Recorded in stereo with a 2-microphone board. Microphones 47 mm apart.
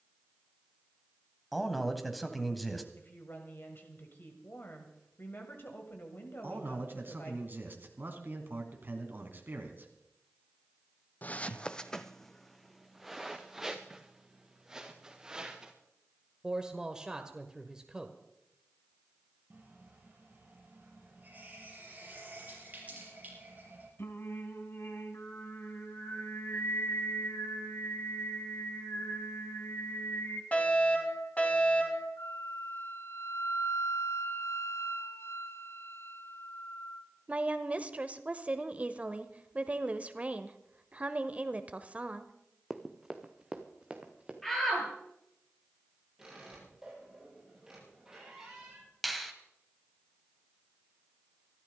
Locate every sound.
1.5 s a man speaking: centre (ahead or behind), 1.7 m
2.9 s a woman speaking: 45° left (ahead or behind), 1.9 m
6.4 s a man speaking: 45° right (ahead or behind), 3 m
11.2 s footsteps: 35° left (ahead or behind), 0.6 m; by 15.7 s 15° right (ahead or behind), 2.5 m
16.4 s a man speaking: 15° right (ahead or behind), 1.2 m
19.5 s a running tap: 40° right (ahead or behind), 5.5 m
24.0 s singing: 55° left (ahead or behind), 1.8 m
30.5 s a fire alarm: 30° left (ahead or behind), 4 m
32.2 s a flute: 75° left (ahead or behind), 1.0 m
37.3 s a woman speaking: 30° right (ahead or behind), 1.0 m
42.7 s running footsteps: 5° right (ahead or behind), 1.3 m; by 44.3 s 25° right (ahead or behind), 2.5 m
44.4 s a shout: 5° left (ahead or behind), 8 m
46.2 s a squeak: 10° right (ahead or behind), 8 m
49.0 s a finger snap: centre (ahead or behind), 1.5 m